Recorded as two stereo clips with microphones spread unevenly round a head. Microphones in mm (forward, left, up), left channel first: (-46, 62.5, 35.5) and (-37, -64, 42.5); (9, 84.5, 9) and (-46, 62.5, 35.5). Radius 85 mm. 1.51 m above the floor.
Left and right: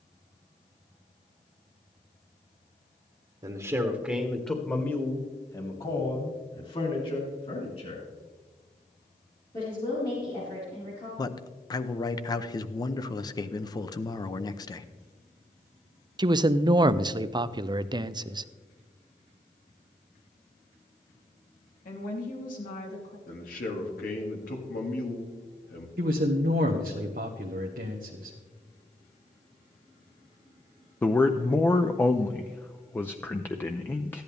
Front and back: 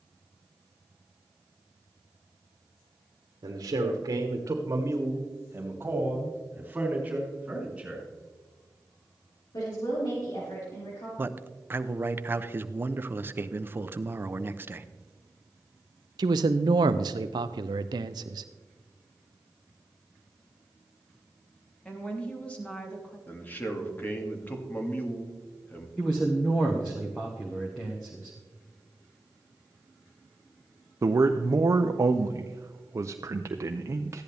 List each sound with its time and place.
3.4 s a man speaking: 140° right, 1.2 m; by 8.1 s 125° left, 4.5 m
9.5 s a woman speaking: 30° left, 4.5 m
11.2 s a man speaking: 155° left, 0.7 m
16.2 s a man speaking: 140° right, 0.5 m
21.9 s a woman speaking: 90° left, 3 m
23.3 s a man speaking: 85° left, 2 m
26.0 s a man speaking: 65° right, 1.0 m
31.0 s a man speaking: 170° left, 0.6 m